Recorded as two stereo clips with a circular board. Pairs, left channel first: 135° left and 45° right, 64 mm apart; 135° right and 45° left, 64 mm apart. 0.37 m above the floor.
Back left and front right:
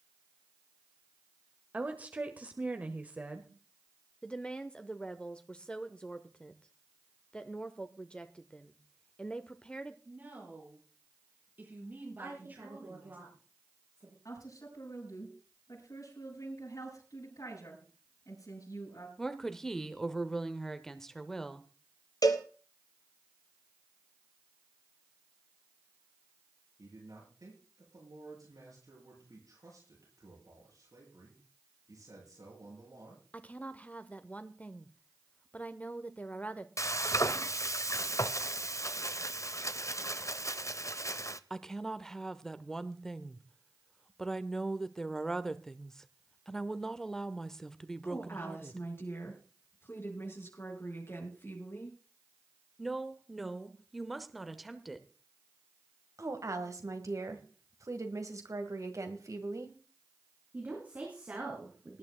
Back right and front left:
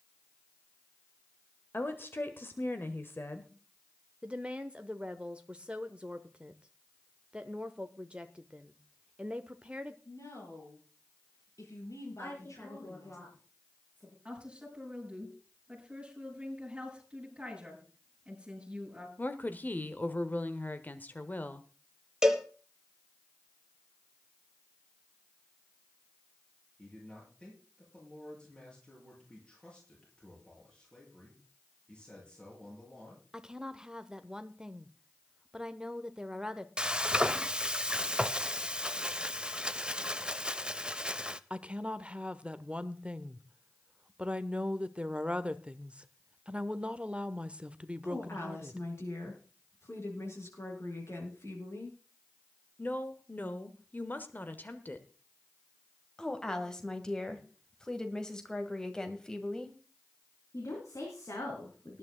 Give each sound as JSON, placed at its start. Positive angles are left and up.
{"t": 1.7, "sound": "a woman speaking", "azimuth_deg": -100, "distance_m": 1.2}
{"t": 4.2, "sound": "a woman speaking", "azimuth_deg": 90, "distance_m": 0.8}
{"t": 10.1, "sound": "a woman speaking", "azimuth_deg": -105, "distance_m": 8.0}
{"t": 12.2, "sound": "a woman speaking", "azimuth_deg": -80, "distance_m": 6.0}
{"t": 14.2, "sound": "a woman speaking", "azimuth_deg": 115, "distance_m": 6.0}
{"t": 19.2, "sound": "a woman speaking", "azimuth_deg": -150, "distance_m": 1.2}
{"t": 22.2, "sound": "a cowbell", "azimuth_deg": 125, "distance_m": 1.6}
{"t": 26.8, "sound": "a man speaking", "azimuth_deg": -60, "distance_m": 8.5}
{"t": 33.3, "sound": "a woman speaking", "azimuth_deg": 110, "distance_m": 0.9}
{"t": 36.8, "sound": "frying", "azimuth_deg": 120, "distance_m": 0.6}
{"t": 41.5, "sound": "a woman speaking", "azimuth_deg": 70, "distance_m": 0.9}
{"t": 48.0, "sound": "a woman speaking", "azimuth_deg": -175, "distance_m": 6.0}
{"t": 52.8, "sound": "a woman speaking", "azimuth_deg": -135, "distance_m": 1.2}
{"t": 56.2, "sound": "a woman speaking", "azimuth_deg": -55, "distance_m": 2.0}
{"t": 60.5, "sound": "a woman speaking", "azimuth_deg": -105, "distance_m": 4.0}